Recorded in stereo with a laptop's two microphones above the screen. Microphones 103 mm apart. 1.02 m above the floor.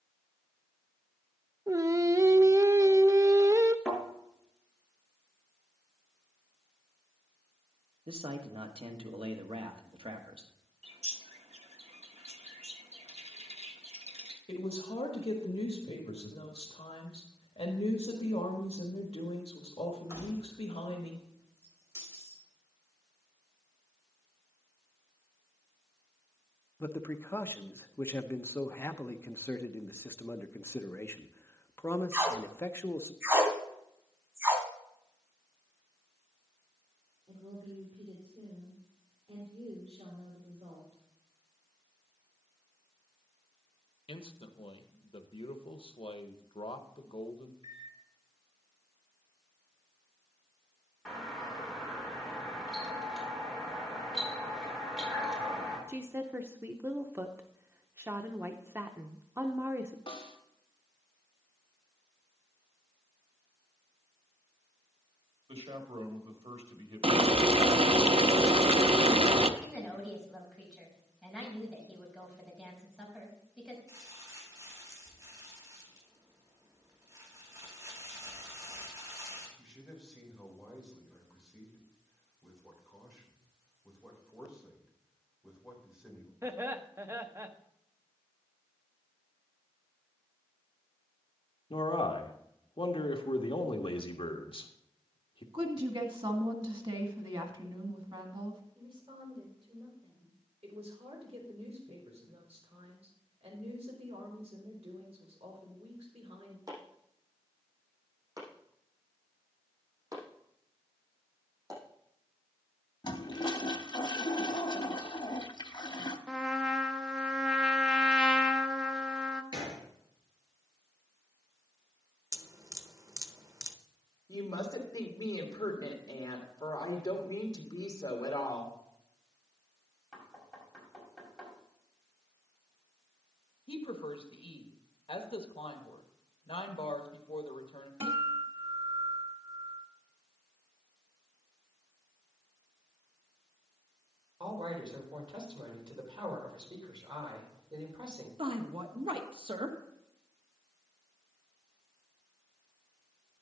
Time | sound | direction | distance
1.7 | singing | 30° right (ahead or behind) | 0.6 m
3.9 | a thud | 5° right (ahead or behind) | 6 m
8.1 | a man speaking | 60° right (ahead or behind) | 1.4 m
10.8 | a bird | 80° right | 0.9 m
14.5 | a woman speaking | 70° left (ahead or behind) | 1.5 m
20.1 | keys jangling | 25° right (ahead or behind) | 4 m
26.8 | a man speaking | 25° left (ahead or behind) | 0.7 m
32.1 | tape being pulled | 25° right (ahead or behind) | 1.9 m
37.3 | a woman speaking | 85° right | 3.5 m
44.1 | a man speaking | 60° left (ahead or behind) | 0.9 m
47.6 | a microwave | 60° right (ahead or behind) | 1.9 m
51.0 | a doorbell | centre (ahead or behind) | 4.5 m
55.9 | a woman speaking | 25° right (ahead or behind) | 0.6 m
60.1 | a snare drum | 55° left (ahead or behind) | 2 m
65.5 | a man speaking | 65° right (ahead or behind) | 1.6 m
67.0 | boiling | 65° right (ahead or behind) | 0.6 m
69.6 | a woman speaking | 5° right (ahead or behind) | 6 m
73.9 | crumpling | 30° right (ahead or behind) | 2.5 m
79.6 | a man speaking | 5° right (ahead or behind) | 4.5 m
86.4 | laughter | 25° right (ahead or behind) | 1.2 m
91.7 | a man speaking | 55° left (ahead or behind) | 1.4 m
95.5 | a woman speaking | 50° right (ahead or behind) | 1.6 m
98.8 | a woman speaking | 50° right (ahead or behind) | 4.5 m
100.6 | a woman speaking | 80° right | 4 m
106.7 | chopping | 35° right (ahead or behind) | 6 m
113.0 | a toilet flushing | 50° left (ahead or behind) | 0.7 m
116.3 | a trumpet | 5° right (ahead or behind) | 0.9 m
119.5 | a gunshot | 40° right (ahead or behind) | 5 m
122.3 | dripping | 30° right (ahead or behind) | 0.6 m
124.3 | a woman speaking | 35° left (ahead or behind) | 2.5 m
130.1 | knocking | centre (ahead or behind) | 6.5 m
133.7 | a woman speaking | 65° left (ahead or behind) | 1.4 m
138.0 | a guitar | 60° right (ahead or behind) | 1.5 m
144.4 | a man speaking | 50° right (ahead or behind) | 4 m
148.4 | a woman speaking | 60° right (ahead or behind) | 1.2 m